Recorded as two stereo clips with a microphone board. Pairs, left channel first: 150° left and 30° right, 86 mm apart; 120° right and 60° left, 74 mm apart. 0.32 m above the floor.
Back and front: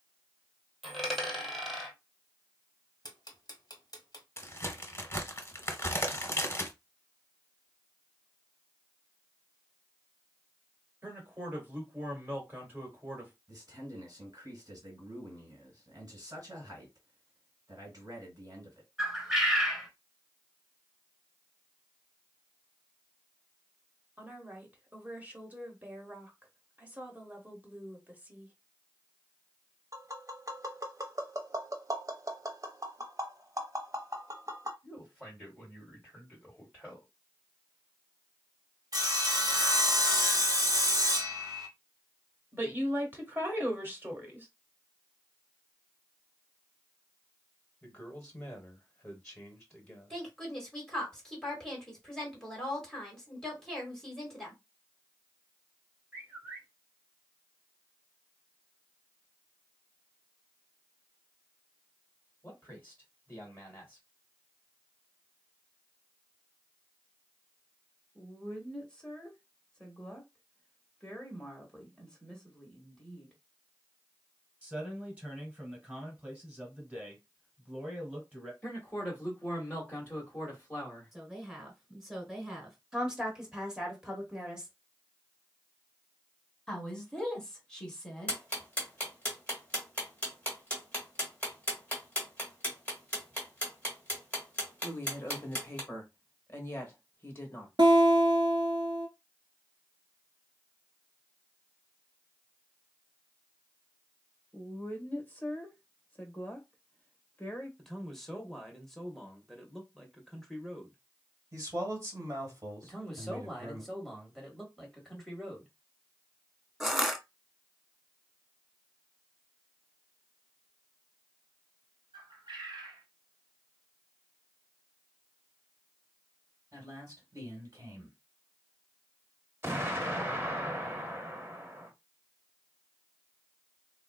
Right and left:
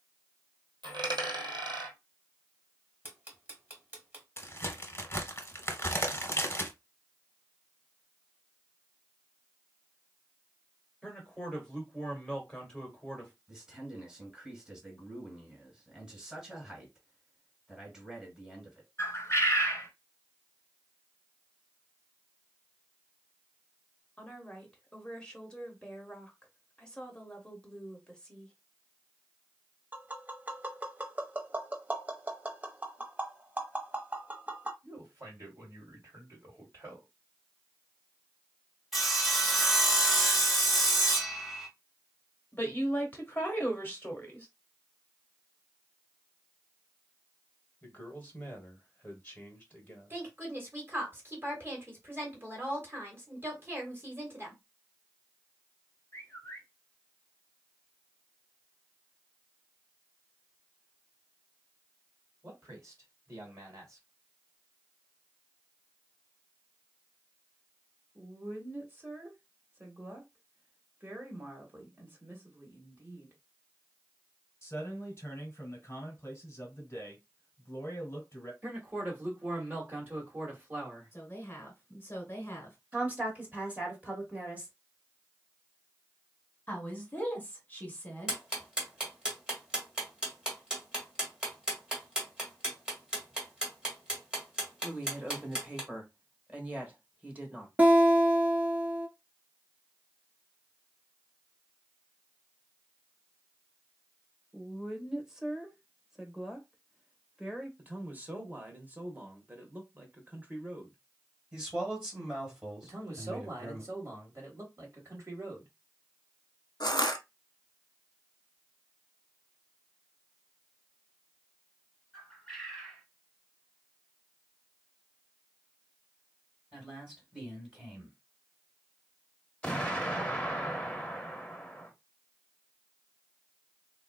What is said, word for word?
Turn a quart of lukewarm milk onto a quart of... This tenderness increased as they grew in years, and to such a height that I dreaded the end of it. On our right, over a shoulder of bare rock, I saw the level blue of the sea. You'll find it when you return to the hotel. But you like to cry over stories. The girl's manner had changed again. Thank goodness we cops keep our pantries presentable at all times and don't care who sees into them. What priest? The young man asked. Wouldn't it, sir? Said Gluck, very mildly and submissively indeed. Suddenly turning from the commonplaces of the day, Gloria looked direct. Turn a quart of lukewarm milk onto a quart of flour. So they have. So they have. Comstock has passed out of public notice. How is this? She said. Louis had opened the paper, and yet he did not. Wouldn't it, sir? Said Gluck. Very. The tongue was so wide and so long that it looked like a country road. He swallowed some mouthfuls. The tongue was so wide and so long that it looked like a country road. At last, the end came.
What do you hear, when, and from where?
0.8 s a dropped coin: 60° left, 1.4 m
3.0 s ticking: 125° left, 1.0 m
4.4 s a crack: 160° right, 0.7 m
11.0 s a man speaking: 55° right, 1.4 m
13.5 s a man speaking: 15° right, 1.7 m
19.0 s a bird: 105° right, 1.6 m
24.2 s a woman speaking: 65° right, 0.9 m
29.9 s tapping: straight ahead, 0.6 m
34.8 s a man speaking: 60° left, 1.6 m
38.9 s sawing: 25° right, 1.0 m
42.5 s a woman speaking: 75° right, 1.1 m
47.8 s a man speaking: 145° right, 0.9 m
50.1 s a woman speaking: 75° left, 1.6 m
56.1 s a bird: 90° right, 1.0 m
62.4 s a man speaking: 85° left, 1.4 m
68.2 s a woman speaking: 80° left, 1.3 m
74.6 s a man speaking: 95° right, 1.4 m
78.6 s a man speaking: 90° left, 1.4 m
81.1 s a woman speaking: 115° right, 1.5 m
82.9 s a woman speaking: 35° left, 1.3 m
86.7 s a woman speaking: 140° right, 1.2 m
88.3 s ticking: 115° left, 1.5 m
94.8 s a woman speaking: 110° left, 1.1 m
97.8 s a guitar: 5° right, 0.8 m
104.5 s a woman speaking: 130° left, 0.9 m
107.8 s a man speaking: 70° left, 0.9 m
111.5 s a man speaking: 15° right, 1.7 m
112.8 s a man speaking: 65° left, 1.3 m
116.8 s crushing: 115° right, 0.6 m
122.1 s a bird: 35° right, 0.9 m
126.7 s a man speaking: 10° right, 1.7 m
129.6 s an explosion: 60° right, 0.6 m